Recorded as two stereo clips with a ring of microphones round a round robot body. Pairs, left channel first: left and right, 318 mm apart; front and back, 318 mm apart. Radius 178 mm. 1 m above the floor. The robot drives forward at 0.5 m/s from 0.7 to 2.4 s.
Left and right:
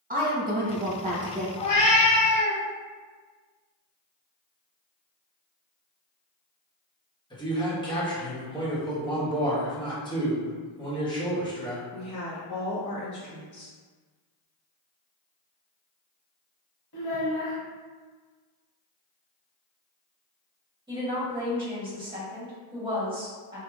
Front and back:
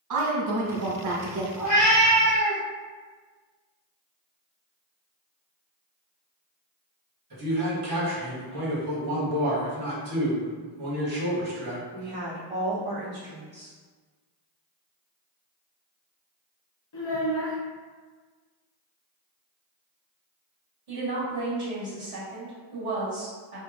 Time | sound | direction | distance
0.1 | a woman speaking | 155° right | 1.4 m
1.6 | a cat meowing | 110° left | 2.0 m
7.3 | a man speaking | 165° left | 1.7 m
11.9 | a woman speaking | 120° left | 1.9 m
16.9 | a child speaking | 45° left | 0.8 m
20.9 | a woman speaking | 165° right | 2.0 m